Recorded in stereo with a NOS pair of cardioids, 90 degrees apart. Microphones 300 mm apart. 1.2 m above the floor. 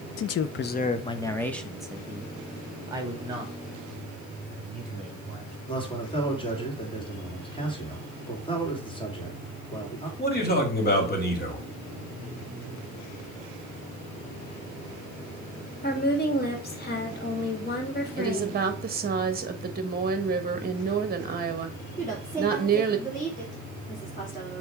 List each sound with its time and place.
0.2 s a man speaking: 60° left, 0.7 m; by 5.6 s 25° right, 3.5 m
5.7 s a man speaking: 15° left, 3 m
10.2 s a man speaking: 30° left, 2.5 m
15.8 s a woman speaking: 30° left, 2.5 m
18.2 s a woman speaking: 30° right, 1.4 m
22.0 s a woman speaking: 10° left, 3 m